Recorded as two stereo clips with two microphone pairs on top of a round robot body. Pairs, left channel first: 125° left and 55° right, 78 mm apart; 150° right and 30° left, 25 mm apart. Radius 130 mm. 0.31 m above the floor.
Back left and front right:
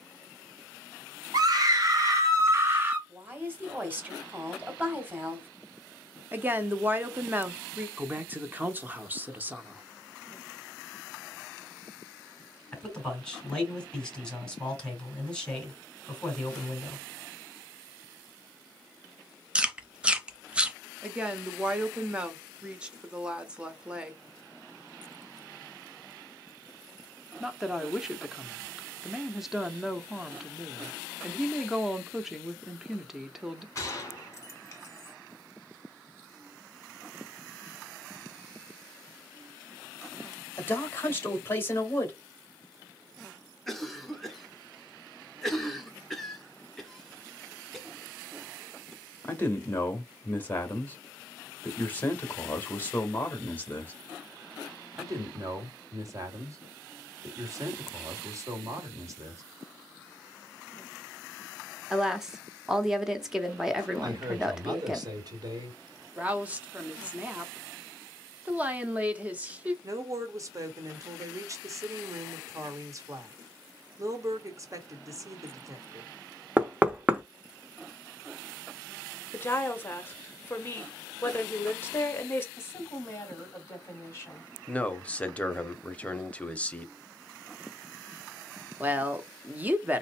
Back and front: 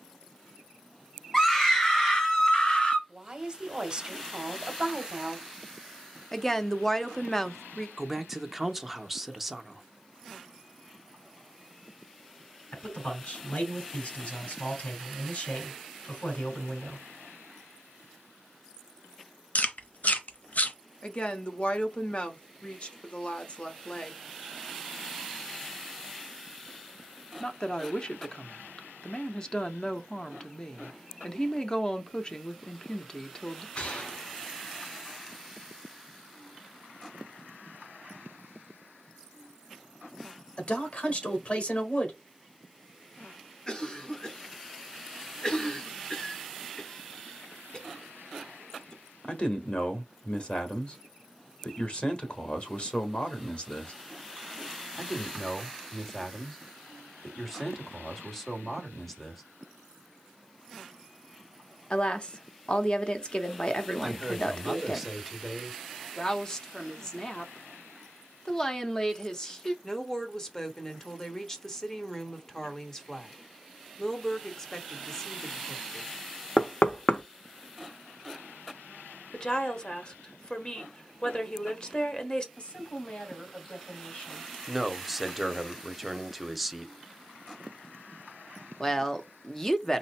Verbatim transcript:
Why is the oyster called a bivalve? Again, the wide open mouth. Go back to the council house, said Asano. I put the bunch, laden with beasties, on a small table in the shade before the open window. Again, the wide open mouth reached for the lad's left leg. Not that I wish it to come out. The man has done no harm to me, and he may go on poaching with impunity till... A dark, hunched old place in a wood. I didn't know, Miss Adams, that your Santa Claus was so modern as this. I didn't know, Miss Adams, that your Santa Claus was so modern as this. Alas, all the evidence given by everyone turned out to be against. Roused from his nap, the lion laid his... No word was spoken until they reached the sitting room of Tarlene's flat. Milberg expected to see the detective. But Giles asked, for me, whether he lived there, and they... A simple matter of definition. No, said Durham, returning to his seat. Well, you'd better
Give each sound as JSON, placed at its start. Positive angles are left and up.
{"t": 1.3, "sound": "a scream", "azimuth_deg": -75, "distance_m": 1.5}
{"t": 3.1, "sound": "a woman speaking", "azimuth_deg": 5, "distance_m": 1.6}
{"t": 6.3, "sound": "a woman speaking", "azimuth_deg": -75, "distance_m": 0.8}
{"t": 8.0, "sound": "a man speaking", "azimuth_deg": -20, "distance_m": 0.9}
{"t": 12.7, "sound": "a man speaking", "azimuth_deg": -160, "distance_m": 3.0}
{"t": 19.6, "sound": "chewing", "azimuth_deg": -130, "distance_m": 0.7}
{"t": 21.0, "sound": "a woman speaking", "azimuth_deg": -130, "distance_m": 1.2}
{"t": 27.4, "sound": "a woman speaking", "azimuth_deg": -140, "distance_m": 0.9}
{"t": 33.8, "sound": "a gunshot", "azimuth_deg": 175, "distance_m": 2.5}
{"t": 40.6, "sound": "a man speaking", "azimuth_deg": 180, "distance_m": 1.7}
{"t": 43.7, "sound": "a cough", "azimuth_deg": -160, "distance_m": 1.3}
{"t": 49.2, "sound": "a man speaking", "azimuth_deg": 180, "distance_m": 1.5}
{"t": 54.9, "sound": "a man speaking", "azimuth_deg": -65, "distance_m": 1.8}
{"t": 61.9, "sound": "a woman speaking", "azimuth_deg": -135, "distance_m": 1.0}
{"t": 64.0, "sound": "a man speaking", "azimuth_deg": -55, "distance_m": 1.9}
{"t": 66.2, "sound": "a woman speaking", "azimuth_deg": -105, "distance_m": 1.0}
{"t": 69.8, "sound": "a woman speaking", "azimuth_deg": -80, "distance_m": 1.4}
{"t": 76.6, "sound": "knocking", "azimuth_deg": -120, "distance_m": 0.8}
{"t": 79.3, "sound": "a woman speaking", "azimuth_deg": 170, "distance_m": 1.1}
{"t": 82.6, "sound": "a woman speaking", "azimuth_deg": 180, "distance_m": 2.5}
{"t": 84.7, "sound": "a man speaking", "azimuth_deg": 95, "distance_m": 0.9}
{"t": 88.8, "sound": "a woman speaking", "azimuth_deg": -95, "distance_m": 0.9}